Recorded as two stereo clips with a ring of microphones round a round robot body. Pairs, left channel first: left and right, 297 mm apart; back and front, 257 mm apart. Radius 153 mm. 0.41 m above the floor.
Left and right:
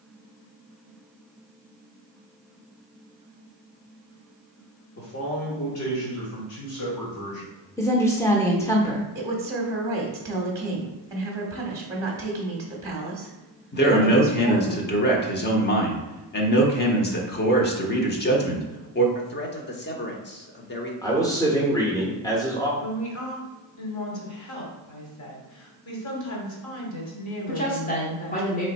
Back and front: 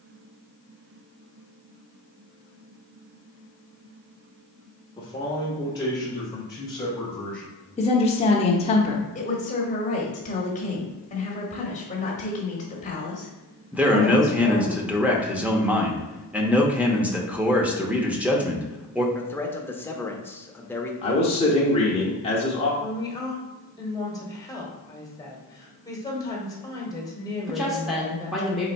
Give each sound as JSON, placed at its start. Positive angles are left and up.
{"t": 5.0, "sound": "a man speaking", "azimuth_deg": 120, "distance_m": 1.1}
{"t": 7.8, "sound": "a woman speaking", "azimuth_deg": 160, "distance_m": 0.8}
{"t": 9.2, "sound": "a woman speaking", "azimuth_deg": -160, "distance_m": 1.1}
{"t": 13.7, "sound": "a man speaking", "azimuth_deg": 80, "distance_m": 0.9}
{"t": 19.1, "sound": "a man speaking", "azimuth_deg": 105, "distance_m": 0.9}
{"t": 21.0, "sound": "a man speaking", "azimuth_deg": 150, "distance_m": 1.0}
{"t": 22.8, "sound": "a woman speaking", "azimuth_deg": 105, "distance_m": 1.7}
{"t": 27.5, "sound": "a woman speaking", "azimuth_deg": 90, "distance_m": 1.1}